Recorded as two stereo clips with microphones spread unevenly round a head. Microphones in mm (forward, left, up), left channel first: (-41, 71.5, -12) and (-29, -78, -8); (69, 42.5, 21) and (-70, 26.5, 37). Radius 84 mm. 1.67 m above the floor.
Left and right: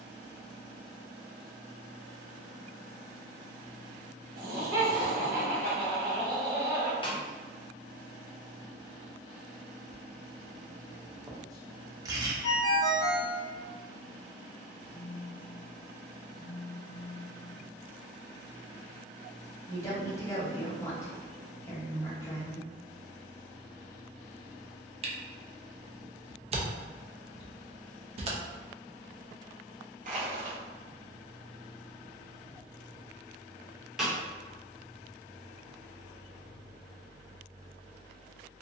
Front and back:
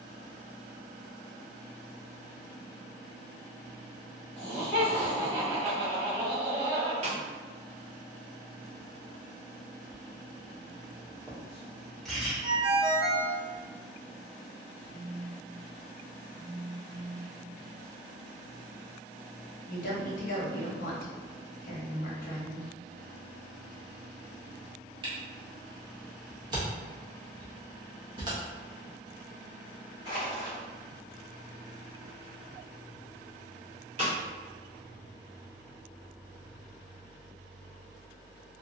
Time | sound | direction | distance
4.4 | laughter | 75° right | 1.2 m
7.0 | a snare drum | 150° left | 0.8 m
9.9 | writing | 95° right | 0.6 m
12.4 | a ringtone | 155° left | 0.8 m
14.8 | a phone buzzing | 65° right | 0.8 m
19.7 | a woman speaking | 25° left | 0.8 m
25.0 | a camera shutter | 120° right | 0.6 m
30.1 | crushing | 110° right | 1.1 m
34.0 | a snare drum | 170° right | 1.1 m